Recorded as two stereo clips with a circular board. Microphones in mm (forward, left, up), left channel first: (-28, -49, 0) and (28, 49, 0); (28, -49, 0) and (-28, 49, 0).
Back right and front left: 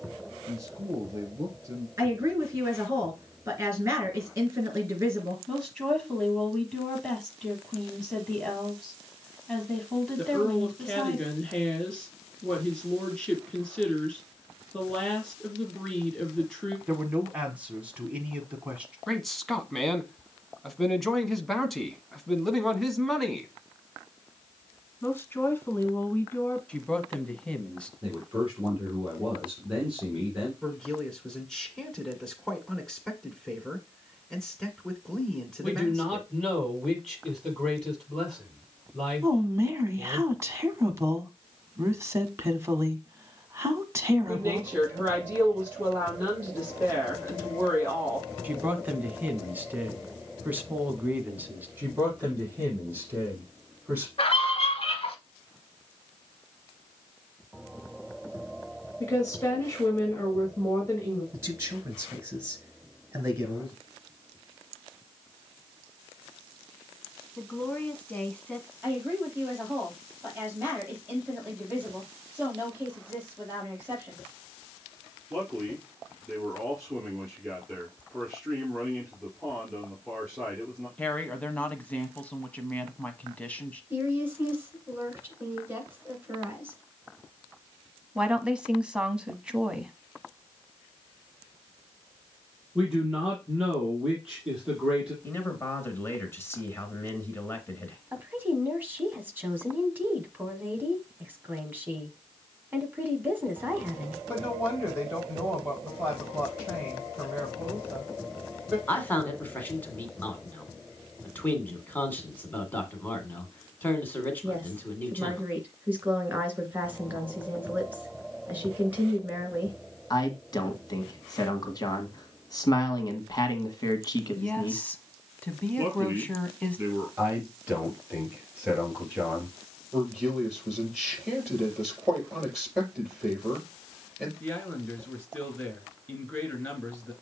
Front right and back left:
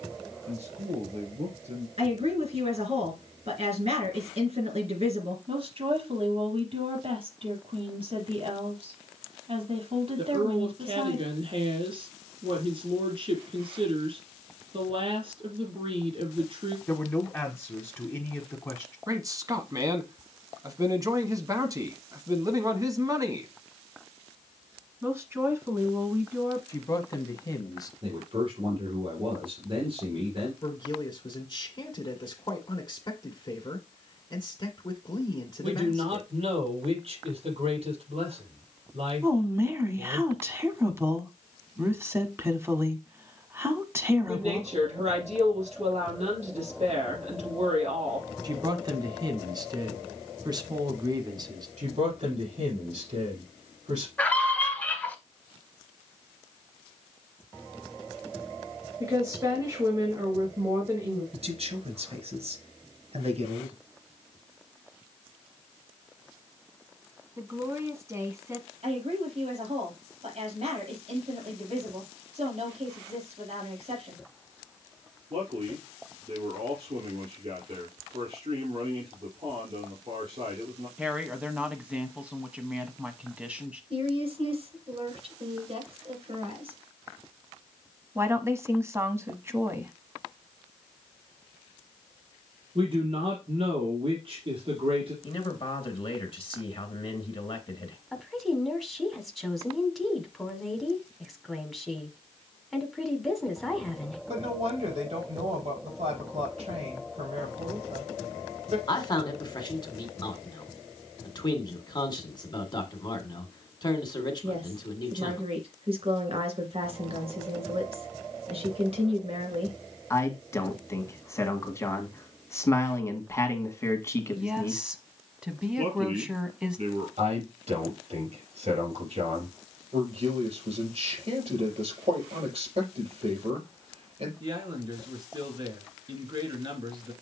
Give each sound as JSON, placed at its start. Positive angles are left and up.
{"t": 0.5, "sound": "a man speaking", "azimuth_deg": 120, "distance_m": 3.5}
{"t": 2.0, "sound": "a woman speaking", "azimuth_deg": 125, "distance_m": 4.0}
{"t": 5.5, "sound": "a woman speaking", "azimuth_deg": 150, "distance_m": 4.5}
{"t": 10.2, "sound": "a woman speaking", "azimuth_deg": 155, "distance_m": 4.0}
{"t": 16.9, "sound": "a man speaking", "azimuth_deg": -10, "distance_m": 1.1}
{"t": 19.1, "sound": "a man speaking", "azimuth_deg": 150, "distance_m": 1.3}
{"t": 25.0, "sound": "a woman speaking", "azimuth_deg": 180, "distance_m": 1.5}
{"t": 26.7, "sound": "a man speaking", "azimuth_deg": -50, "distance_m": 1.1}
{"t": 28.0, "sound": "a man speaking", "azimuth_deg": 135, "distance_m": 2.5}
{"t": 30.6, "sound": "a man speaking", "azimuth_deg": -35, "distance_m": 1.9}
{"t": 35.6, "sound": "a man speaking", "azimuth_deg": 145, "distance_m": 5.5}
{"t": 39.2, "sound": "a woman speaking", "azimuth_deg": 85, "distance_m": 1.1}
{"t": 44.3, "sound": "a woman speaking", "azimuth_deg": 135, "distance_m": 5.0}
{"t": 48.4, "sound": "a man speaking", "azimuth_deg": 120, "distance_m": 1.5}
{"t": 51.8, "sound": "a man speaking", "azimuth_deg": 130, "distance_m": 5.5}
{"t": 54.2, "sound": "a scream", "azimuth_deg": -135, "distance_m": 1.7}
{"t": 59.0, "sound": "a woman speaking", "azimuth_deg": 170, "distance_m": 3.0}
{"t": 61.3, "sound": "a man speaking", "azimuth_deg": 125, "distance_m": 2.5}
{"t": 67.4, "sound": "a woman speaking", "azimuth_deg": 170, "distance_m": 1.7}
{"t": 68.8, "sound": "a woman speaking", "azimuth_deg": 135, "distance_m": 5.0}
{"t": 75.3, "sound": "a man speaking", "azimuth_deg": 145, "distance_m": 3.5}
{"t": 81.0, "sound": "a woman speaking", "azimuth_deg": 180, "distance_m": 1.1}
{"t": 83.9, "sound": "a woman speaking", "azimuth_deg": 125, "distance_m": 2.5}
{"t": 88.2, "sound": "a woman speaking", "azimuth_deg": 130, "distance_m": 1.0}
{"t": 92.8, "sound": "a man speaking", "azimuth_deg": 145, "distance_m": 2.0}
{"t": 95.2, "sound": "a man speaking", "azimuth_deg": -60, "distance_m": 2.0}
{"t": 98.1, "sound": "a woman speaking", "azimuth_deg": 30, "distance_m": 1.3}
{"t": 104.3, "sound": "a woman speaking", "azimuth_deg": 135, "distance_m": 5.5}
{"t": 108.9, "sound": "a man speaking", "azimuth_deg": -55, "distance_m": 1.9}
{"t": 114.4, "sound": "a woman speaking", "azimuth_deg": 130, "distance_m": 3.0}
{"t": 120.1, "sound": "a man speaking", "azimuth_deg": -110, "distance_m": 1.7}
{"t": 124.4, "sound": "a woman speaking", "azimuth_deg": -170, "distance_m": 1.1}
{"t": 125.8, "sound": "a man speaking", "azimuth_deg": 125, "distance_m": 4.0}
{"t": 127.2, "sound": "a man speaking", "azimuth_deg": 135, "distance_m": 4.0}
{"t": 129.9, "sound": "a man speaking", "azimuth_deg": 145, "distance_m": 5.0}
{"t": 134.4, "sound": "a man speaking", "azimuth_deg": 160, "distance_m": 3.0}